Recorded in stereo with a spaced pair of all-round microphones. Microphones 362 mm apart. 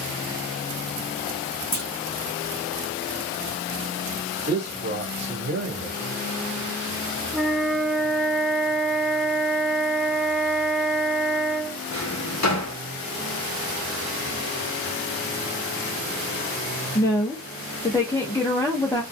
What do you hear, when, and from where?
1.7 s a clunk: 40° left (ahead or behind), 1.3 m
4.5 s a man speaking: 35° right (ahead or behind), 1.6 m
7.3 s a flute: centre (ahead or behind), 0.9 m
11.9 s a drawer: 50° left (ahead or behind), 0.8 m
16.9 s a woman speaking: 10° left (ahead or behind), 0.9 m